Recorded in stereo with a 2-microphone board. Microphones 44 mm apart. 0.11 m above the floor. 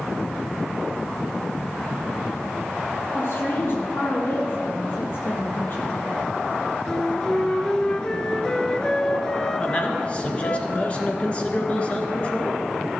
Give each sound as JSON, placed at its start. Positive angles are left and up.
{"t": 3.1, "sound": "a woman speaking", "side_deg": 50, "distance_m": 3.5}
{"t": 6.9, "sound": "a flute", "side_deg": 15, "distance_m": 0.8}
{"t": 9.6, "sound": "a man speaking", "side_deg": 30, "distance_m": 1.4}